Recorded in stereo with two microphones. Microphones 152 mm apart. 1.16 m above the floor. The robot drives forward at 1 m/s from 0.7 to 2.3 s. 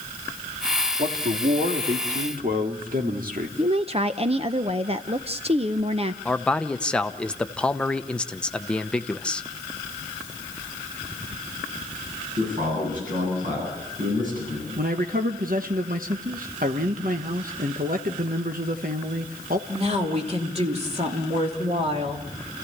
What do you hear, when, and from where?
1.0 s a man speaking: 70° right (ahead or behind), 1.9 m
3.6 s a woman speaking: 40° right (ahead or behind), 0.6 m
6.2 s a man speaking: 5° left (ahead or behind), 0.8 m
12.4 s a man speaking: 65° right (ahead or behind), 9 m
14.8 s a man speaking: 70° right (ahead or behind), 1.1 m
19.7 s a woman speaking: 45° right (ahead or behind), 3 m